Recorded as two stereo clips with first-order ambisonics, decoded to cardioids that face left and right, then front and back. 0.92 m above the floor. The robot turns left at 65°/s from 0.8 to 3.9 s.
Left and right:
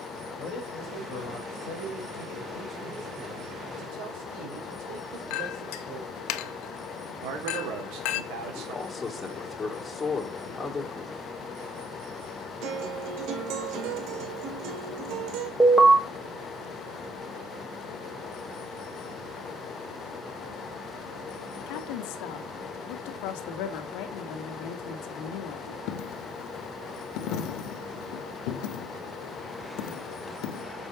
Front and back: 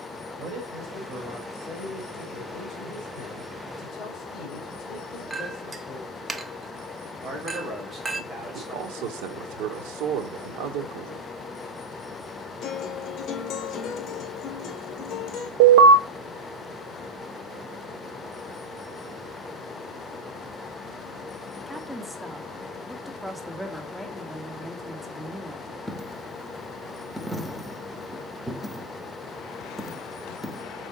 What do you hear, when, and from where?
0.4 s a man speaking: 135° left, 4 m; by 6.1 s 65° right, 4 m
5.3 s a clink: 105° left, 0.8 m
7.2 s a man speaking: 110° right, 3 m
8.5 s a man speaking: 170° left, 2 m
12.6 s a guitar: 55° right, 1.6 m
15.6 s an alarm: straight behind, 1.3 m
21.6 s a woman speaking: 90° left, 1.5 m
25.9 s a dropped coin: 95° left, 0.8 m